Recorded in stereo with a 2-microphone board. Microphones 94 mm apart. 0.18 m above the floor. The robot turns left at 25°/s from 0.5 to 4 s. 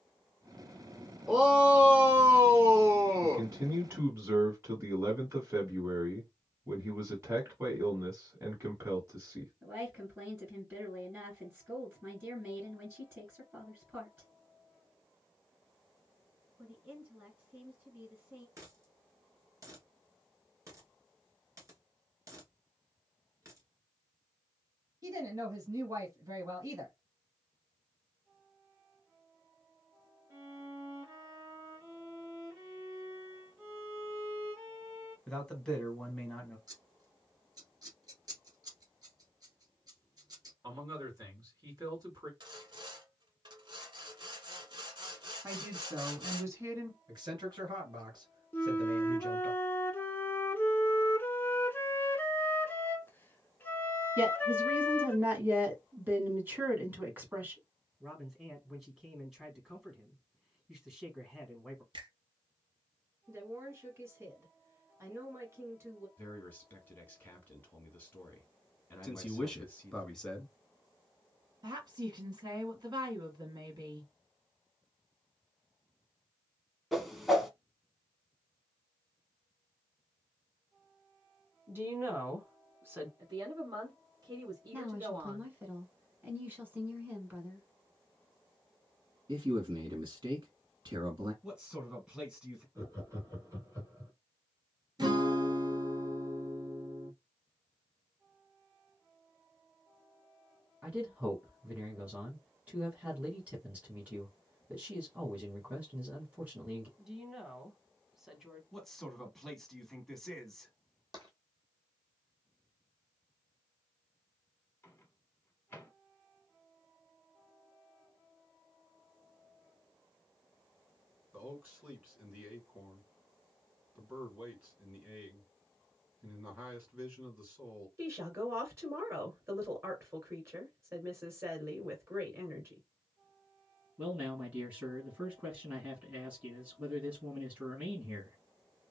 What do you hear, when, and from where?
1.3 s a shout: 5° right, 2.5 m; by 3.5 s 60° right, 2.5 m
3.2 s a man speaking: 30° right (ahead or behind), 1.3 m; by 9.5 s 25° right (ahead or behind), 1.3 m
9.6 s a woman speaking: 20° right (ahead or behind), 1.9 m
16.6 s a woman speaking: 15° right (ahead or behind), 2.5 m
18.6 s a dropped coin: 35° right (ahead or behind), 1.3 m
25.0 s a woman speaking: 40° right (ahead or behind), 1.7 m
30.3 s a violin: 35° right (ahead or behind), 1.5 m
35.3 s a man speaking: 10° left (ahead or behind), 1.2 m
36.7 s scissors: 45° right (ahead or behind), 1.5 m
40.6 s a man speaking: 45° right (ahead or behind), 2.5 m
42.4 s sawing: 55° right (ahead or behind), 1.3 m
45.4 s a woman speaking: 30° right (ahead or behind), 1.4 m
47.1 s a man speaking: 50° right (ahead or behind), 2 m
48.5 s a flute: 20° left (ahead or behind), 0.6 m
54.2 s a woman speaking: 20° right (ahead or behind), 1.2 m
58.0 s a man speaking: centre (ahead or behind), 1.5 m
61.9 s a finger snap: 60° right (ahead or behind), 1.5 m
63.3 s a woman speaking: 30° right (ahead or behind), 1.3 m
66.2 s a man speaking: 20° left (ahead or behind), 1.6 m
69.0 s a man speaking: 5° left (ahead or behind), 1.3 m
71.6 s a woman speaking: 45° right (ahead or behind), 2.5 m
76.9 s a whoosh: centre (ahead or behind), 0.7 m
81.7 s a woman speaking: 25° right (ahead or behind), 1.4 m
83.2 s a woman speaking: 40° right (ahead or behind), 1.4 m
84.7 s a woman speaking: 20° right (ahead or behind), 1.5 m
89.3 s a man speaking: 50° right (ahead or behind), 1.9 m
91.4 s a man speaking: 10° right (ahead or behind), 1.3 m
92.8 s laughter: 30° right (ahead or behind), 1.9 m
95.0 s a guitar: 50° right (ahead or behind), 1.2 m
100.8 s a man speaking: 15° right (ahead or behind), 1.2 m
107.0 s a woman speaking: 5° right (ahead or behind), 1.0 m
108.7 s a man speaking: 5° left (ahead or behind), 1.0 m
111.1 s tapping: 45° right (ahead or behind), 1.6 m
114.8 s a microwave: 25° left (ahead or behind), 0.9 m
121.3 s a man speaking: 20° right (ahead or behind), 2 m
128.0 s a woman speaking: 30° right (ahead or behind), 1.9 m
134.0 s a man speaking: 15° right (ahead or behind), 2.0 m